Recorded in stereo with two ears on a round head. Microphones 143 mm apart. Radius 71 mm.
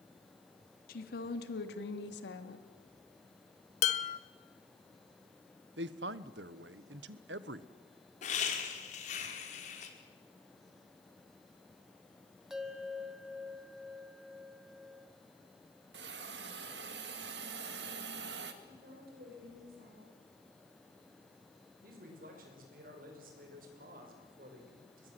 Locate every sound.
0.9 s a woman speaking: 60° left (ahead or behind), 2.5 m; by 2.6 s 80° left, 2.5 m
3.8 s dishes clattering: 45° left (ahead or behind), 1.2 m
5.8 s a man speaking: 80° right, 1.1 m
8.2 s laughter: 50° left (ahead or behind), 5.5 m
12.5 s a bell: 5° right (ahead or behind), 1.8 m
15.9 s a hiss: 75° right (ahead or behind), 2 m
18.6 s a woman speaking: 65° right (ahead or behind), 8 m
21.8 s a man speaking: 60° right (ahead or behind), 6 m